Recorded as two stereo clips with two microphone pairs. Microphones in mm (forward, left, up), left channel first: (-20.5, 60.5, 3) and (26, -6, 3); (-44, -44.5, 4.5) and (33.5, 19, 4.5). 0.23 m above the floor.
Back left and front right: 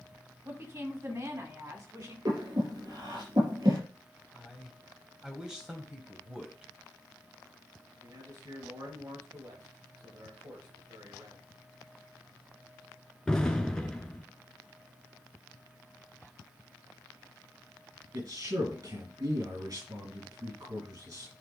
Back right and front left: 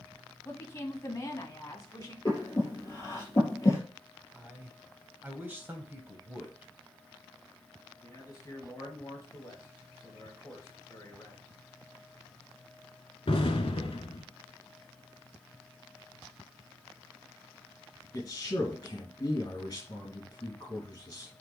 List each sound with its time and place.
0.5 s a woman speaking: 95° right, 1.4 m; by 2.1 s 90° right, 2 m
2.2 s breathing: 85° right, 5.5 m
4.3 s a man speaking: 20° left, 1.3 m
8.0 s a man speaking: 85° right, 3.5 m
13.3 s an explosion: 155° right, 0.9 m
18.1 s a man speaking: 90° right, 3.5 m